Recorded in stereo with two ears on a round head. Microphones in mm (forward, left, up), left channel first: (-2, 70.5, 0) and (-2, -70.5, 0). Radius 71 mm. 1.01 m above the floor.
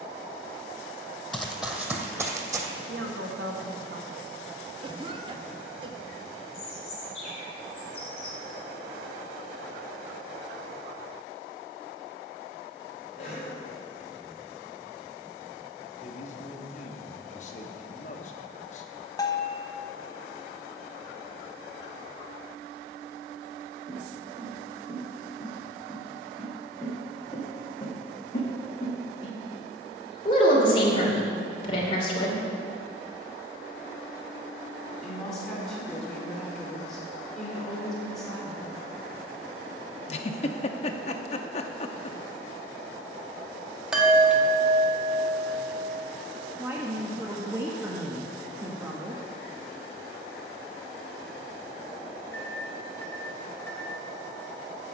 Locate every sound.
1.3 s running footsteps: centre (ahead or behind), 1.3 m; by 2.7 s 25° right (ahead or behind), 1.7 m
2.9 s a woman speaking: 65° right (ahead or behind), 1.6 m
4.8 s a cough: 30° right (ahead or behind), 1.1 m
6.5 s a bird: 40° left (ahead or behind), 4 m
13.2 s a cough: 45° left (ahead or behind), 3.5 m
16.0 s a man speaking: 50° left (ahead or behind), 1.1 m
19.2 s a bell: 20° left (ahead or behind), 0.8 m
23.9 s footsteps: 30° right (ahead or behind), 4 m; by 29.0 s 40° left (ahead or behind), 4 m
29.2 s a woman speaking: 35° left (ahead or behind), 3 m
35.0 s a woman speaking: 5° left (ahead or behind), 3.5 m
40.1 s a giggle: 40° left (ahead or behind), 0.7 m
43.9 s a chime: 5° right (ahead or behind), 1.5 m
46.6 s a woman speaking: 15° right (ahead or behind), 1.0 m
52.3 s a microwave: 15° left (ahead or behind), 2.5 m